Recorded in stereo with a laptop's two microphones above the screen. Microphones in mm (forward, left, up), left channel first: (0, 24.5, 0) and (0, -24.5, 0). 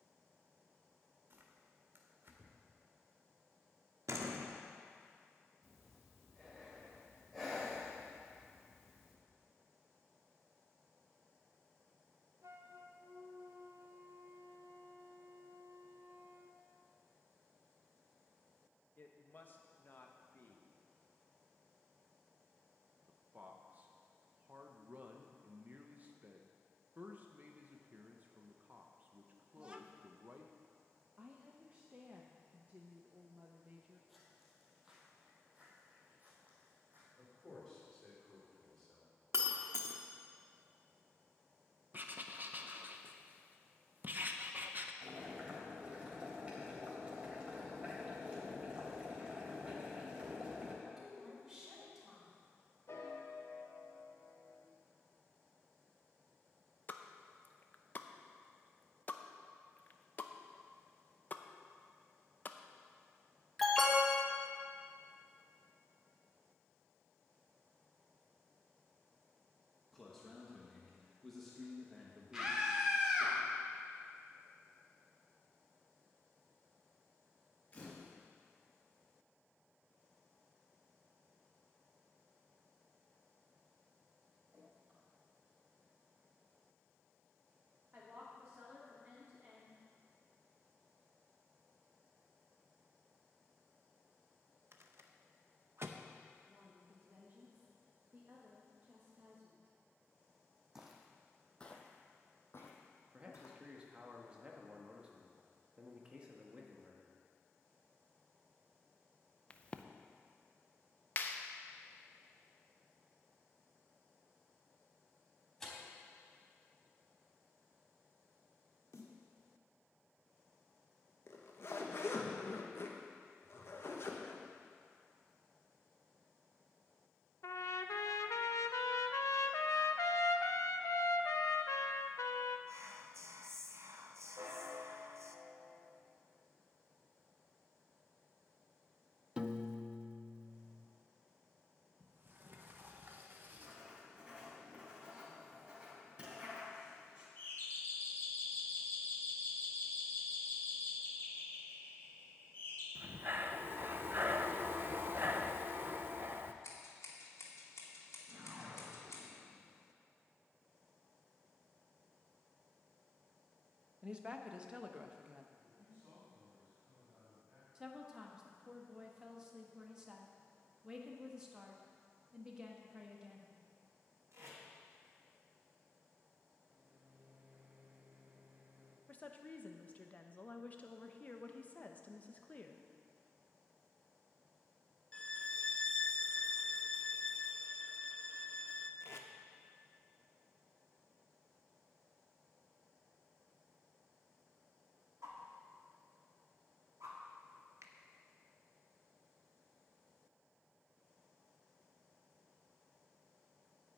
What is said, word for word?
It must not be. The fox, hard run and nearly sped, first made his appearance from the copse which clothed the right. I understand, continued Old Mother Nature. Of course, said Crow to himself. Close round to him was a stream of amber bees. I walked the cellar from end to end. One is vengeance, the other chastisement. Perhaps his curious power was never more noticeable than in the case of the Wiccan murder. And he's back at his telegraph again. Several times the poor boy fell asleep where he sat, wakened with a start, and began to pray again. For such reason, Mister Denzil, I wish to overhear what he says to Missus Clear.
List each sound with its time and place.
1.3 s tearing paper: 50° right (ahead or behind), 1.7 m
4.1 s a door slam: 80° right, 1.4 m
5.6 s breathing: 5° left (ahead or behind), 3.5 m
12.4 s a flute: 70° right (ahead or behind), 0.9 m
19.0 s a woman speaking: 45° left (ahead or behind), 1.3 m
23.1 s a man speaking: 30° right (ahead or behind), 1.0 m
29.6 s a child speaking: 20° right (ahead or behind), 0.7 m
31.2 s a woman speaking: 30° right (ahead or behind), 0.9 m
34.1 s footsteps: centre (ahead or behind), 2 m; by 37.1 s 40° right (ahead or behind), 3.5 m
37.2 s a man speaking: 10° left (ahead or behind), 3 m
39.3 s breaking glass: 65° right (ahead or behind), 1.0 m
41.9 s writing: 40° right (ahead or behind), 0.6 m
45.0 s boiling: 25° right (ahead or behind), 3 m
50.8 s a woman speaking: 10° right (ahead or behind), 4.5 m
52.9 s a piano: 65° left (ahead or behind), 1.5 m
56.9 s a pop: 40° left (ahead or behind), 0.7 m
63.6 s an alarm: 5° left (ahead or behind), 1.2 m
69.9 s a man speaking: 5° left (ahead or behind), 1.3 m
72.3 s a scream: 15° right (ahead or behind), 4 m
77.7 s a camera shutter: 25° left (ahead or behind), 3 m
84.5 s dripping: 30° right (ahead or behind), 4 m
87.9 s a woman speaking: 35° right (ahead or behind), 2.5 m
94.7 s a rattle: 55° right (ahead or behind), 0.6 m
96.5 s a woman speaking: 45° right (ahead or behind), 1.8 m
100.8 s footsteps: 10° right (ahead or behind), 1.9 m; by 103.6 s 60° left (ahead or behind), 2.5 m
103.1 s a man speaking: 25° right (ahead or behind), 1.5 m
109.5 s a crack: 25° left (ahead or behind), 0.5 m
111.2 s a clap: 45° left (ahead or behind), 0.7 m
115.6 s tearing paper: 5° left (ahead or behind), 4 m
118.9 s a snare drum: 85° left, 1.7 m
121.3 s a zipper: 60° left (ahead or behind), 1.2 m
127.4 s a trumpet: 85° left, 0.6 m
132.7 s whispering: 65° right (ahead or behind), 0.9 m
134.4 s a piano: 70° right (ahead or behind), 2 m
139.4 s a piano: 20° right (ahead or behind), 0.7 m
142.0 s a sliding door: 40° right (ahead or behind), 0.9 m
143.5 s writing: 20° right (ahead or behind), 3.5 m
147.4 s a doorbell: 45° left (ahead or behind), 1.7 m
152.9 s breathing: 40° right (ahead or behind), 0.5 m
156.6 s scissors: 80° left, 2.5 m
158.3 s a whoosh: 40° right (ahead or behind), 1.0 m
164.0 s a woman speaking: 20° right (ahead or behind), 0.7 m
165.5 s a man speaking: 35° right (ahead or behind), 5 m
167.8 s a woman speaking: 15° right (ahead or behind), 1.1 m
174.3 s tape being pulled: 65° right (ahead or behind), 3 m
176.7 s a microwave: 35° right (ahead or behind), 1.1 m
179.1 s a woman speaking: 30° left (ahead or behind), 1.0 m
185.1 s a violin: 20° left (ahead or behind), 0.7 m
189.0 s tape being pulled: 55° left (ahead or behind), 0.8 m
195.2 s a whoosh: 80° right, 2.0 m
197.8 s a finger snap: 85° right, 1.0 m